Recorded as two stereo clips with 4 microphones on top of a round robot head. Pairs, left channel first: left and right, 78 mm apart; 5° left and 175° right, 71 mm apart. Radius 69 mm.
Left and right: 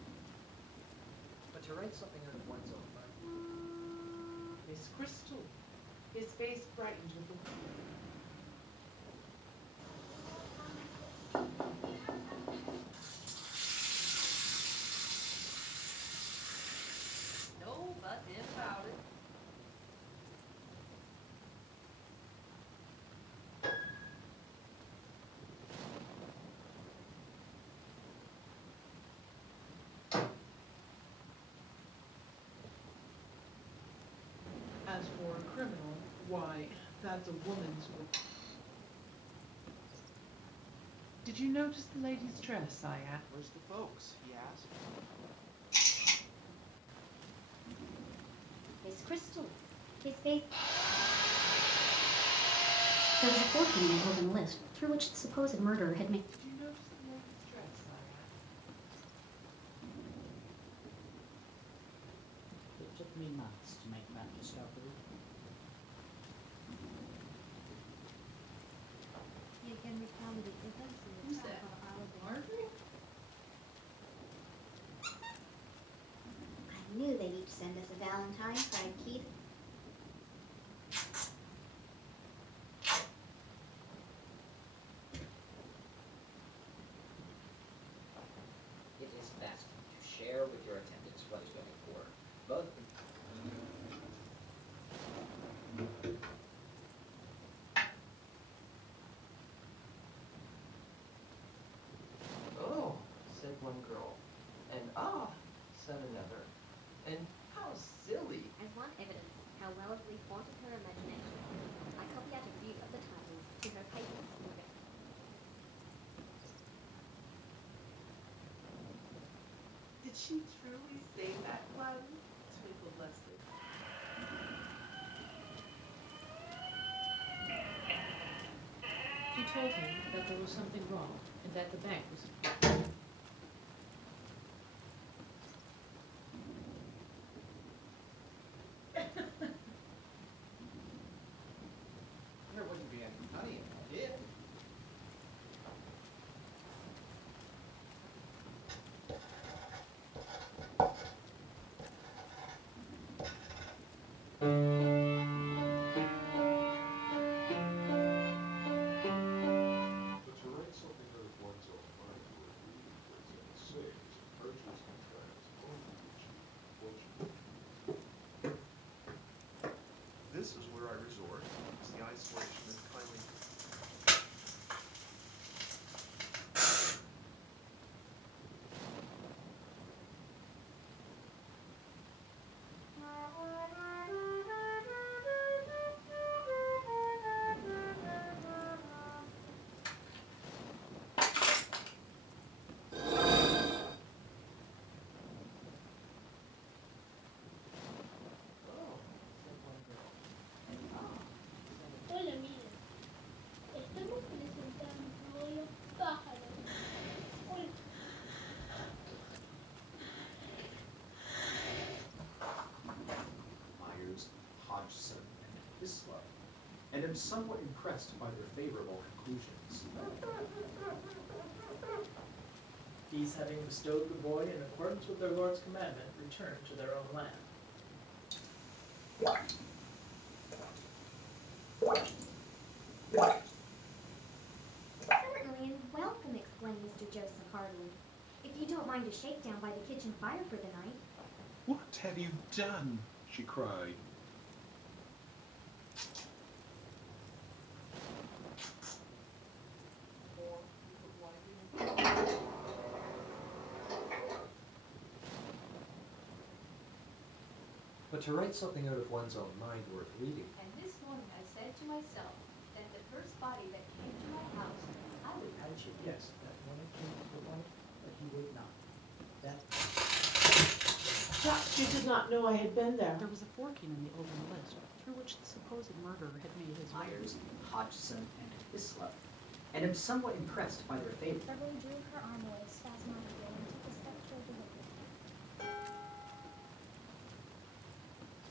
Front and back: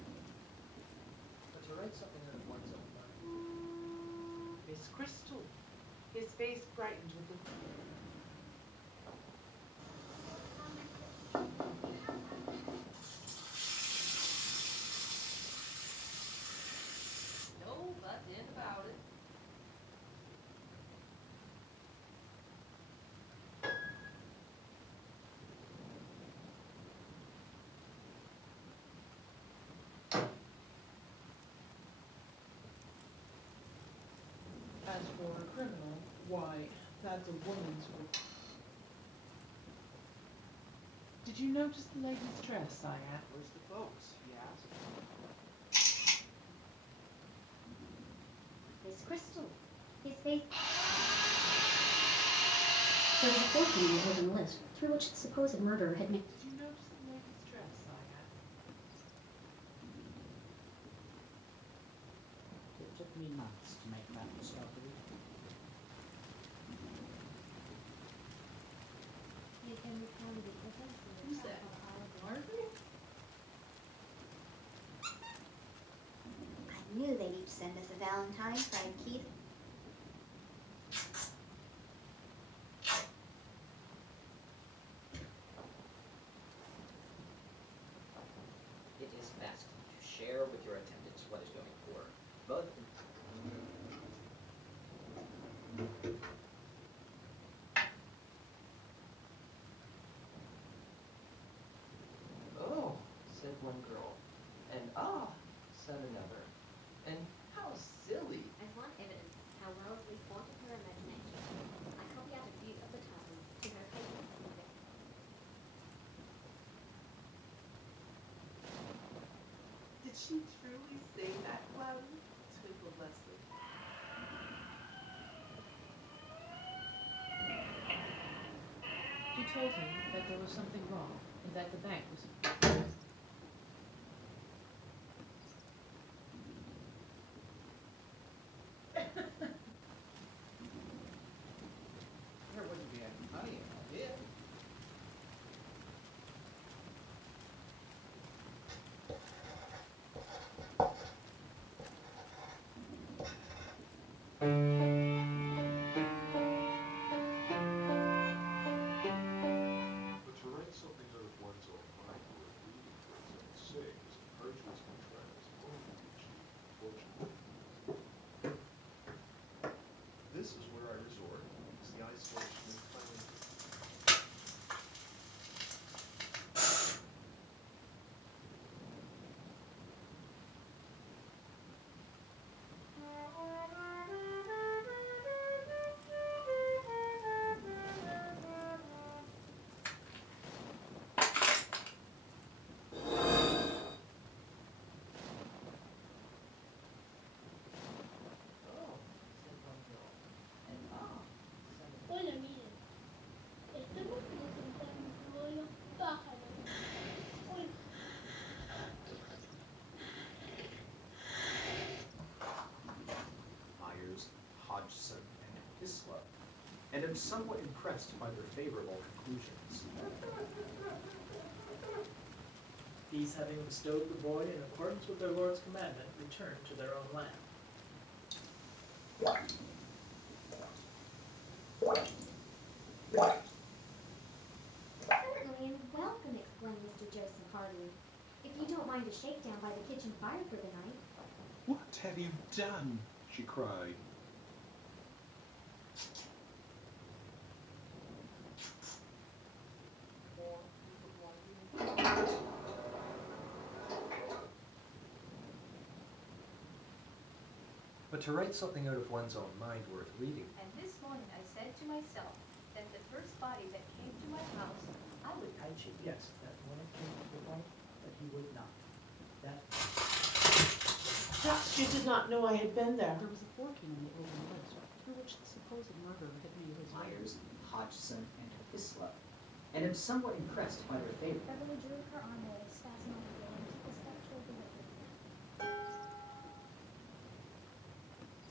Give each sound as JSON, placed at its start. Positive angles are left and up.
{"t": 1.5, "sound": "a man speaking", "azimuth_deg": 5, "distance_m": 0.9}
{"t": 3.2, "sound": "a flute", "azimuth_deg": 65, "distance_m": 2.5}
{"t": 4.7, "sound": "a woman speaking", "azimuth_deg": 75, "distance_m": 1.2}
{"t": 7.5, "sound": "an explosion", "azimuth_deg": -20, "distance_m": 1.2}
{"t": 9.8, "sound": "knocking", "azimuth_deg": 160, "distance_m": 0.6}
{"t": 12.9, "sound": "a running tap", "azimuth_deg": -30, "distance_m": 1.3}
{"t": 17.6, "sound": "a woman speaking", "azimuth_deg": 25, "distance_m": 0.9}
{"t": 23.6, "sound": "a piano", "azimuth_deg": 75, "distance_m": 1.7}
{"t": 30.1, "sound": "a door slam", "azimuth_deg": 125, "distance_m": 0.9}
{"t": 34.9, "sound": "a woman speaking", "azimuth_deg": -10, "distance_m": 1.3}
{"t": 38.1, "sound": "sawing", "azimuth_deg": -120, "distance_m": 0.6}
{"t": 41.2, "sound": "a woman speaking", "azimuth_deg": -20, "distance_m": 0.5}
{"t": 43.3, "sound": "a man speaking", "azimuth_deg": -55, "distance_m": 0.6}
{"t": 45.7, "sound": "a camera shutter", "azimuth_deg": 50, "distance_m": 2.0}
{"t": 48.8, "sound": "a woman speaking", "azimuth_deg": -65, "distance_m": 0.8}
{"t": 50.5, "sound": "a drill", "azimuth_deg": 95, "distance_m": 2.5}
{"t": 53.2, "sound": "a woman speaking", "azimuth_deg": 10, "distance_m": 0.9}
{"t": 56.3, "sound": "a woman speaking", "azimuth_deg": 100, "distance_m": 2.0}
{"t": 62.8, "sound": "a man speaking", "azimuth_deg": 55, "distance_m": 0.5}
{"t": 69.6, "sound": "a woman speaking", "azimuth_deg": 10, "distance_m": 0.8}
{"t": 71.2, "sound": "a woman speaking", "azimuth_deg": -70, "distance_m": 1.0}
{"t": 75.0, "sound": "a squeak", "azimuth_deg": 130, "distance_m": 0.8}
{"t": 76.7, "sound": "a woman speaking", "azimuth_deg": 130, "distance_m": 0.5}
{"t": 78.5, "sound": "tearing paper", "azimuth_deg": -20, "distance_m": 1.1}
{"t": 85.1, "sound": "a thud", "azimuth_deg": -15, "distance_m": 1.3}
{"t": 89.0, "sound": "a man speaking", "azimuth_deg": 80, "distance_m": 3.0}
{"t": 92.9, "sound": "a drawer", "azimuth_deg": -125, "distance_m": 1.4}
{"t": 97.8, "sound": "a snare drum", "azimuth_deg": 75, "distance_m": 2.5}
{"t": 102.5, "sound": "a woman speaking", "azimuth_deg": 35, "distance_m": 1.5}
{"t": 108.6, "sound": "a woman speaking", "azimuth_deg": -55, "distance_m": 0.5}
{"t": 113.6, "sound": "a finger snap", "azimuth_deg": 5, "distance_m": 1.0}
{"t": 120.0, "sound": "a woman speaking", "azimuth_deg": -120, "distance_m": 0.8}
{"t": 123.5, "sound": "a squeak", "azimuth_deg": -45, "distance_m": 0.8}
{"t": 129.3, "sound": "a woman speaking", "azimuth_deg": -105, "distance_m": 1.0}
{"t": 132.4, "sound": "a door slam", "azimuth_deg": 115, "distance_m": 1.3}
{"t": 138.9, "sound": "a giggle", "azimuth_deg": 45, "distance_m": 1.3}
{"t": 142.5, "sound": "a man speaking", "azimuth_deg": -100, "distance_m": 1.0}
{"t": 148.7, "sound": "writing", "azimuth_deg": -120, "distance_m": 0.9}
{"t": 154.4, "sound": "a piano", "azimuth_deg": 70, "distance_m": 1.3}
{"t": 160.2, "sound": "a man speaking", "azimuth_deg": 85, "distance_m": 3.0}
{"t": 167.2, "sound": "footsteps", "azimuth_deg": -50, "distance_m": 2.0}
{"t": 170.3, "sound": "a man speaking", "azimuth_deg": -30, "distance_m": 0.8}
{"t": 172.2, "sound": "frying", "azimuth_deg": -80, "distance_m": 1.5}
{"t": 176.6, "sound": "breathing", "azimuth_deg": -20, "distance_m": 0.8}
{"t": 183.0, "sound": "a flute", "azimuth_deg": 135, "distance_m": 0.7}
{"t": 189.8, "sound": "crushing", "azimuth_deg": 65, "distance_m": 0.7}
{"t": 192.9, "sound": "a whoosh", "azimuth_deg": -55, "distance_m": 0.6}
{"t": 198.6, "sound": "a woman speaking", "azimuth_deg": 95, "distance_m": 1.8}
{"t": 202.1, "sound": "a child speaking", "azimuth_deg": -140, "distance_m": 0.8}
{"t": 206.7, "sound": "whispering", "azimuth_deg": 95, "distance_m": 2.0}
{"t": 212.1, "sound": "footsteps", "azimuth_deg": 85, "distance_m": 1.8}
{"t": 213.8, "sound": "a man speaking", "azimuth_deg": 65, "distance_m": 1.8}
{"t": 219.9, "sound": "a squeak", "azimuth_deg": -35, "distance_m": 1.7}
{"t": 223.1, "sound": "a man speaking", "azimuth_deg": 55, "distance_m": 1.1}
{"t": 228.3, "sound": "a pop", "azimuth_deg": 40, "distance_m": 0.8}
{"t": 235.2, "sound": "a woman speaking", "azimuth_deg": 20, "distance_m": 0.9}
{"t": 241.7, "sound": "a man speaking", "azimuth_deg": 30, "distance_m": 0.5}
{"t": 245.9, "sound": "tearing paper", "azimuth_deg": 15, "distance_m": 1.1}
{"t": 250.4, "sound": "a woman speaking", "azimuth_deg": -25, "distance_m": 1.5}
{"t": 251.7, "sound": "a sliding door", "azimuth_deg": -130, "distance_m": 1.1}
{"t": 258.1, "sound": "a man speaking", "azimuth_deg": 120, "distance_m": 0.8}
{"t": 260.6, "sound": "a woman speaking", "azimuth_deg": 60, "distance_m": 2.5}
{"t": 265.6, "sound": "a man speaking", "azimuth_deg": 50, "distance_m": 1.5}
{"t": 269.7, "sound": "a crack", "azimuth_deg": -15, "distance_m": 1.1}
{"t": 271.4, "sound": "a woman speaking", "azimuth_deg": 100, "distance_m": 1.1}
{"t": 273.2, "sound": "a woman speaking", "azimuth_deg": -5, "distance_m": 0.6}
{"t": 276.9, "sound": "a man speaking", "azimuth_deg": 30, "distance_m": 1.3}
{"t": 281.5, "sound": "a woman speaking", "azimuth_deg": -95, "distance_m": 0.8}
{"t": 285.6, "sound": "dishes clattering", "azimuth_deg": 60, "distance_m": 2.0}